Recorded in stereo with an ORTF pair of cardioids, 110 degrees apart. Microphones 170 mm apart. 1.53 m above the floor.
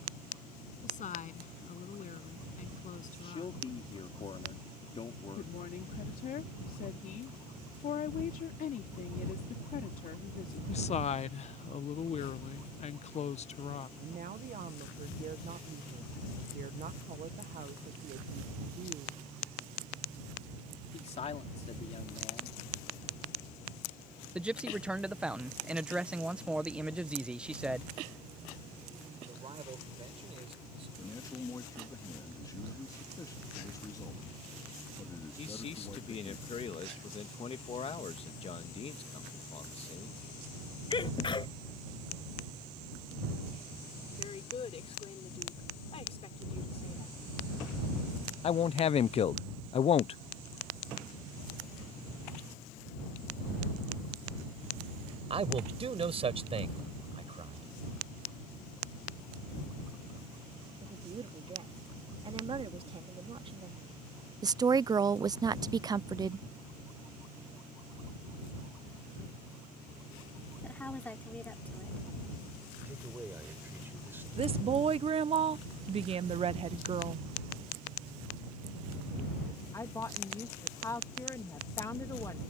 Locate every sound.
0.8 s a woman speaking: 50° left
3.2 s a man speaking: 35° left
5.4 s a woman speaking: 55° left
10.7 s a woman speaking: 40° left
14.0 s a woman speaking: 50° right
20.9 s a man speaking: 40° left
24.4 s a man speaking: 5° right
29.3 s a man speaking: 35° right
31.0 s a man speaking: 20° left
35.4 s a man speaking: 35° left
40.9 s a sneeze: 30° left
44.2 s a woman speaking: 35° left
48.4 s a man speaking: 35° left
55.3 s a man speaking: 35° right
60.8 s a woman speaking: 35° right
64.4 s a woman speaking: 25° right
70.6 s a woman speaking: 10° left
72.8 s a man speaking: 10° right
74.4 s a woman speaking: 35° right
79.7 s a woman speaking: 20° left